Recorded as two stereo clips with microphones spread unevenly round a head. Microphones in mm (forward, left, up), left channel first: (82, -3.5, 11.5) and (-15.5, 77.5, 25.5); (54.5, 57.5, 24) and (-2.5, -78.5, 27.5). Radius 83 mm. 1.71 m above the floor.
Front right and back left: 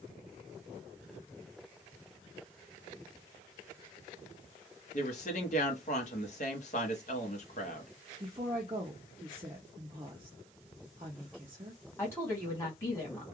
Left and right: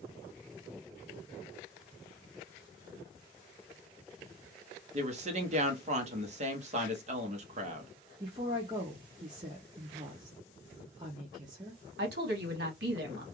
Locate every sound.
4.9 s a woman speaking: 80° right, 0.9 m
8.2 s a woman speaking: 170° right, 0.5 m
12.0 s a woman speaking: 115° right, 1.3 m